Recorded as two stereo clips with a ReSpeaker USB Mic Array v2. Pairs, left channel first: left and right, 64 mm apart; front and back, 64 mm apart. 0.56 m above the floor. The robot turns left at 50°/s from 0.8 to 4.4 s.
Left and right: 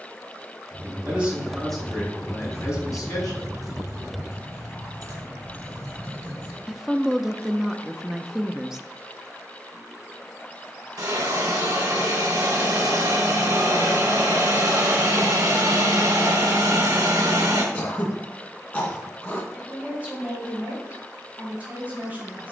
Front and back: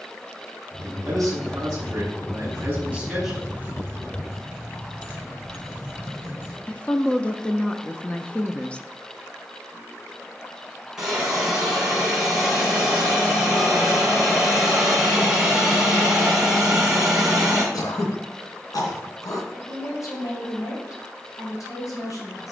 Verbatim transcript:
Medicine concentrates plant has been sketched on it. I fumbled up the knot with my fingers. The ears remain alert, and the toes motionless.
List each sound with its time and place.
0.8 s a man speaking: 140° right, 5 m; by 3.4 s 90° left, 5 m
2.4 s keys jangling: 5° right, 3 m; by 6.6 s 105° right, 3 m
6.7 s a woman speaking: 15° right, 0.6 m
11.0 s a hiss: 95° right, 3.5 m
17.7 s throat clearing: 20° left, 2.5 m
19.5 s a woman speaking: 25° right, 3 m